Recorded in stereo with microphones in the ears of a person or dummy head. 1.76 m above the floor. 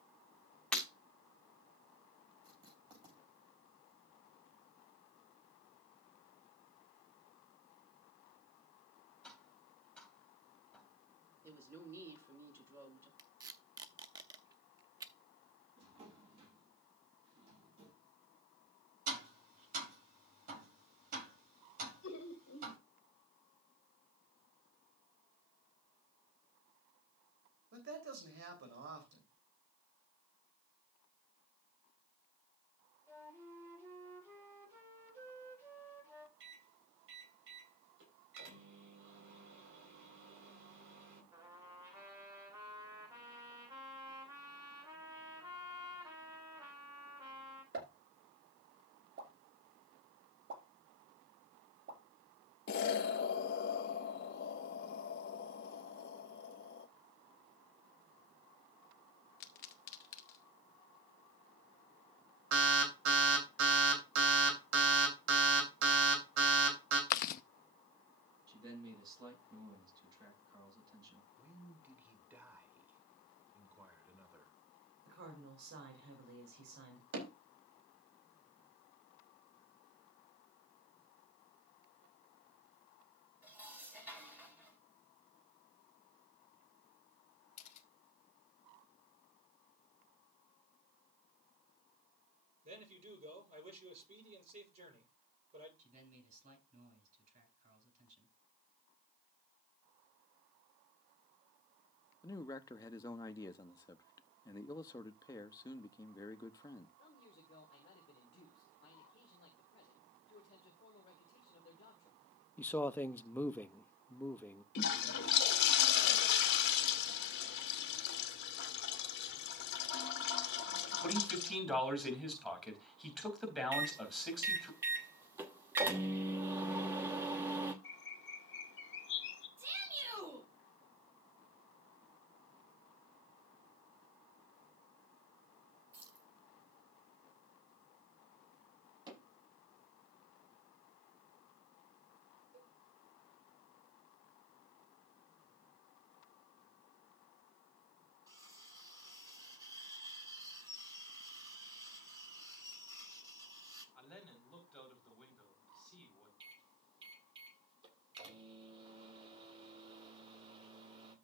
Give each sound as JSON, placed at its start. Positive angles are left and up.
{"t": 0.7, "sound": "breaking glass", "side_deg": 10, "distance_m": 3.5}
{"t": 2.4, "sound": "writing", "side_deg": -20, "distance_m": 6.0}
{"t": 9.2, "sound": "tapping", "side_deg": 10, "distance_m": 2.5}
{"t": 11.4, "sound": "a woman speaking", "side_deg": -20, "distance_m": 6.5}
{"t": 13.2, "sound": "tape being pulled", "side_deg": -15, "distance_m": 0.5}
{"t": 15.8, "sound": "a drawer", "side_deg": -25, "distance_m": 1.6}
{"t": 19.1, "sound": "tapping", "side_deg": -50, "distance_m": 6.5}
{"t": 21.8, "sound": "laughter", "side_deg": 65, "distance_m": 2.5}
{"t": 27.7, "sound": "a man speaking", "side_deg": -60, "distance_m": 3.5}
{"t": 33.1, "sound": "a flute", "side_deg": -15, "distance_m": 6.5}
{"t": 36.4, "sound": "a microwave", "side_deg": -65, "distance_m": 4.5}
{"t": 41.3, "sound": "a trumpet", "side_deg": -15, "distance_m": 4.5}
{"t": 47.7, "sound": "a pop", "side_deg": -55, "distance_m": 2.0}
{"t": 52.7, "sound": "an explosion", "side_deg": 50, "distance_m": 1.2}
{"t": 59.4, "sound": "a pop", "side_deg": 50, "distance_m": 0.8}
{"t": 62.5, "sound": "an alarm", "side_deg": -70, "distance_m": 3.5}
{"t": 67.1, "sound": "chewing", "side_deg": 45, "distance_m": 0.6}
{"t": 68.5, "sound": "a man speaking", "side_deg": -30, "distance_m": 6.0}
{"t": 71.4, "sound": "a man speaking", "side_deg": -5, "distance_m": 1.5}
{"t": 75.0, "sound": "a woman speaking", "side_deg": -60, "distance_m": 3.0}
{"t": 77.1, "sound": "hammering", "side_deg": -75, "distance_m": 4.0}
{"t": 83.4, "sound": "dishes clattering", "side_deg": -15, "distance_m": 7.0}
{"t": 87.6, "sound": "a camera shutter", "side_deg": 40, "distance_m": 1.4}
{"t": 92.6, "sound": "a man speaking", "side_deg": -40, "distance_m": 7.5}
{"t": 95.8, "sound": "a man speaking", "side_deg": -50, "distance_m": 8.5}
{"t": 102.2, "sound": "a man speaking", "side_deg": 20, "distance_m": 0.8}
{"t": 107.0, "sound": "a man speaking", "side_deg": 40, "distance_m": 3.5}
{"t": 112.6, "sound": "a man speaking", "side_deg": 5, "distance_m": 0.6}
{"t": 114.8, "sound": "a toilet flushing", "side_deg": 60, "distance_m": 1.9}
{"t": 121.0, "sound": "a man speaking", "side_deg": 5, "distance_m": 3.0}
{"t": 123.7, "sound": "a microwave", "side_deg": -15, "distance_m": 1.3}
{"t": 127.8, "sound": "a bird", "side_deg": 65, "distance_m": 1.6}
{"t": 129.6, "sound": "a shout", "side_deg": -20, "distance_m": 4.5}
{"t": 135.9, "sound": "keys jangling", "side_deg": -5, "distance_m": 1.7}
{"t": 139.1, "sound": "hammering", "side_deg": -30, "distance_m": 5.0}
{"t": 142.5, "sound": "a cowbell", "side_deg": -45, "distance_m": 6.0}
{"t": 148.3, "sound": "cutlery clinking", "side_deg": -25, "distance_m": 7.5}
{"t": 153.9, "sound": "a man speaking", "side_deg": 10, "distance_m": 5.0}
{"t": 156.4, "sound": "a microwave", "side_deg": -30, "distance_m": 2.5}